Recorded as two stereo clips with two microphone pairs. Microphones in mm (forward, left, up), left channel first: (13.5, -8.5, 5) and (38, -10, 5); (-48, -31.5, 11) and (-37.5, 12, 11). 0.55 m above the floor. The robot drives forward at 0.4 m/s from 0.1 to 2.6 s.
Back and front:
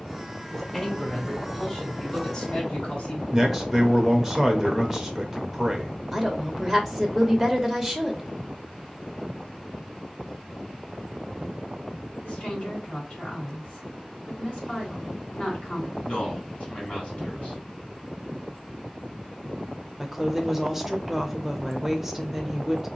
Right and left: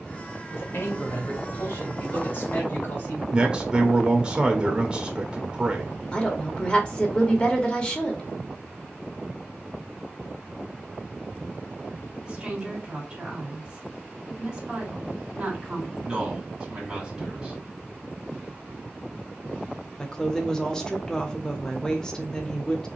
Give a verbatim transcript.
Well, anger and repulsion, if you look at Smerdyakov's... Next, they were alongside their unsuspecting prey. I don't know. Perhaps it will be better that I should. The stranger dropped her eyes. But Miss Bible, not confident. No, it's my master's. My clothing was all stripped off above my waist, and then he whipped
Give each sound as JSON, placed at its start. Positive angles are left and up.
{"t": 0.5, "sound": "a man speaking", "azimuth_deg": -100, "distance_m": 1.5}
{"t": 3.3, "sound": "a man speaking", "azimuth_deg": 60, "distance_m": 0.6}
{"t": 6.1, "sound": "a woman speaking", "azimuth_deg": -90, "distance_m": 0.9}
{"t": 12.2, "sound": "a woman speaking", "azimuth_deg": 140, "distance_m": 2.0}
{"t": 16.0, "sound": "a man speaking", "azimuth_deg": 145, "distance_m": 2.5}
{"t": 20.0, "sound": "a woman speaking", "azimuth_deg": -65, "distance_m": 0.7}